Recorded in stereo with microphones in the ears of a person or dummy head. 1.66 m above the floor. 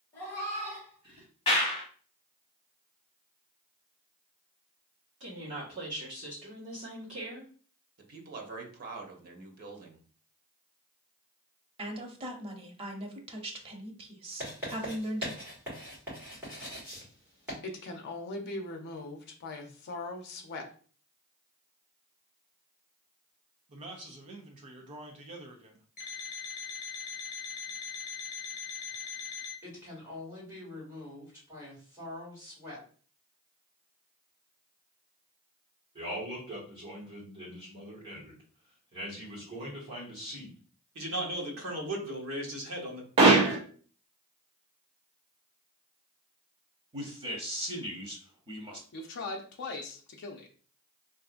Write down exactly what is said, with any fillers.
Can you not place your sister in the same care? The people are very proud of their new building. And of that money I never touched penny piece, having learned to... It can only be removed by a thorough sweat. The masses of infantry are drawing together again. It can only be removed by a thorough sweat. They all looked up as Oeyvind and his mother entered, and as he was going to find a seat, he did not know that Colonel Woodville raised his head on the... With their sinews, we must... You've tried twice to kill me.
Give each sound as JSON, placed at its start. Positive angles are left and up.
{"t": 0.1, "sound": "a cat meowing", "side_deg": 20, "distance_m": 1.5}
{"t": 1.5, "sound": "a clap", "side_deg": 25, "distance_m": 1.7}
{"t": 5.2, "sound": "a woman speaking", "side_deg": -40, "distance_m": 1.4}
{"t": 8.0, "sound": "a man speaking", "side_deg": -55, "distance_m": 1.0}
{"t": 11.8, "sound": "a woman speaking", "side_deg": -30, "distance_m": 0.9}
{"t": 14.4, "sound": "writing", "side_deg": -15, "distance_m": 2.5}
{"t": 17.6, "sound": "a woman speaking", "side_deg": 55, "distance_m": 0.7}
{"t": 23.7, "sound": "a man speaking", "side_deg": -35, "distance_m": 0.6}
{"t": 26.0, "sound": "an alarm clock", "side_deg": 35, "distance_m": 1.0}
{"t": 29.6, "sound": "a woman speaking", "side_deg": -15, "distance_m": 2.0}
{"t": 36.0, "sound": "a man speaking", "side_deg": -35, "distance_m": 1.7}
{"t": 41.0, "sound": "a man speaking", "side_deg": -75, "distance_m": 1.2}
{"t": 43.2, "sound": "hammering", "side_deg": -30, "distance_m": 0.8}
{"t": 46.9, "sound": "a man speaking", "side_deg": -30, "distance_m": 0.9}
{"t": 48.9, "sound": "a man speaking", "side_deg": 55, "distance_m": 0.5}